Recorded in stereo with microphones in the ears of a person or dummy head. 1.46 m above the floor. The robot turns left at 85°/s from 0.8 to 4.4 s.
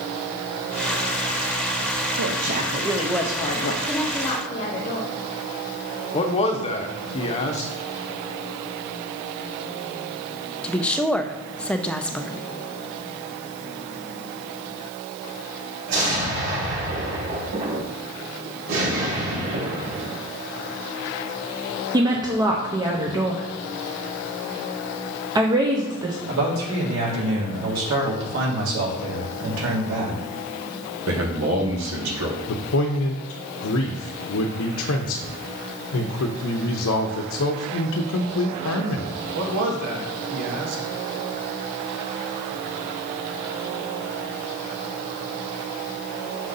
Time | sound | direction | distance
2.2 | a woman speaking | 105° right | 0.6 m
3.9 | a woman speaking | 175° right | 0.9 m
6.1 | a man speaking | 35° left (ahead or behind) | 0.8 m
10.6 | a woman speaking | 5° left (ahead or behind) | 0.5 m
15.9 | an explosion | 65° right (ahead or behind) | 3 m
21.9 | a woman speaking | 15° right (ahead or behind) | 0.7 m
26.3 | a man speaking | 80° right | 2.5 m
31.1 | a man speaking | 70° right (ahead or behind) | 1.5 m
32.5 | a man speaking | 80° left | 0.7 m
39.3 | a man speaking | 65° right (ahead or behind) | 1.6 m